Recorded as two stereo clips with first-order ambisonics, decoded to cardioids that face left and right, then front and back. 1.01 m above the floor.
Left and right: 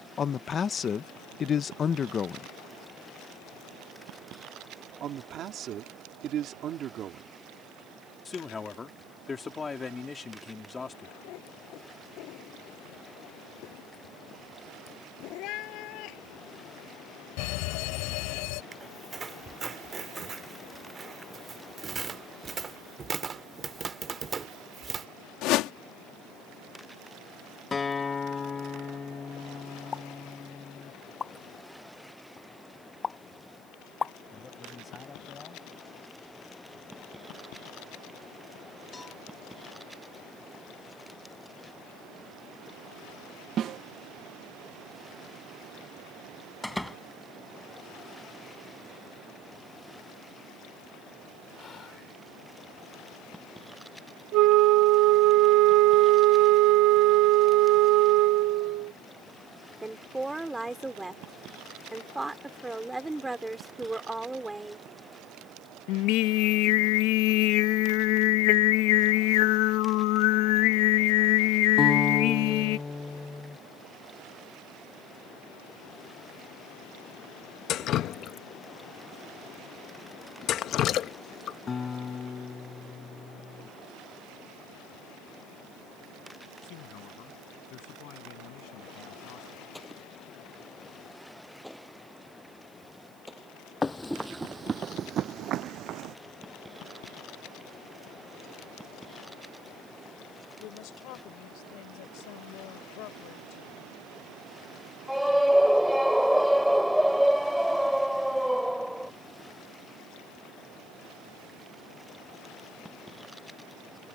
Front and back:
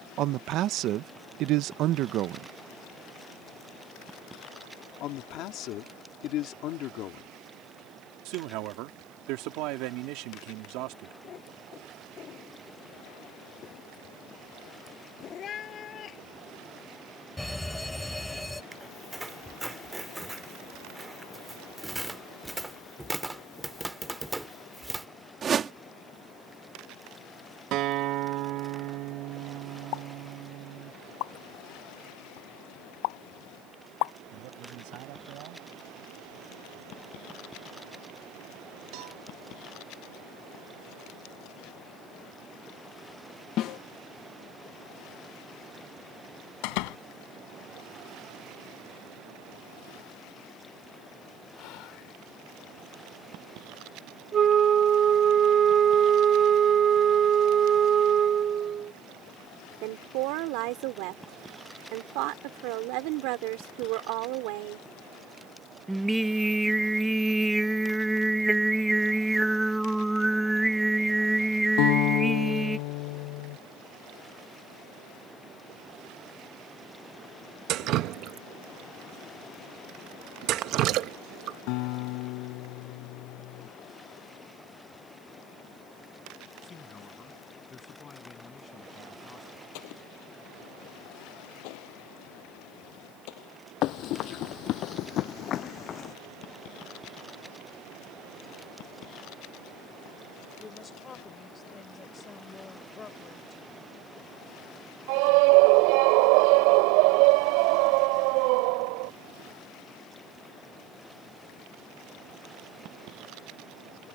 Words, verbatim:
On the passive, it is undergoing. On the passive, it is undergoing. Soon, however, their supply of ammunition became exhausted. Eliza wept, and thought of her eleven brothers who were all away.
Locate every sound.
0.2 s a man speaking: 150° left
5.0 s a man speaking: 35° right
8.2 s a man speaking: 160° left
11.2 s a cat meowing: 55° left
17.4 s a fire alarm: 85° left
18.7 s a squeak: 105° right
25.4 s a whoosh: 115° left
27.7 s a guitar: 160° left
29.9 s a pop: 20° left
34.3 s a man speaking: 160° left
38.9 s a cowbell: 170° left
43.6 s a snare drum: 40° right
46.6 s a door slam: 5° left
51.6 s whispering: 25° left
54.3 s a flute: 115° right
59.8 s a woman speaking: 170° right
65.9 s singing: 95° left
71.8 s a guitar: 10° left
77.7 s dripping: 140° left
81.7 s a guitar: 20° left
86.6 s a man speaking: 70° left
89.7 s an explosion: 5° left
93.8 s running footsteps: 20° left; by 96.2 s 55° right
100.6 s a woman speaking: 70° left
105.1 s a scream: straight behind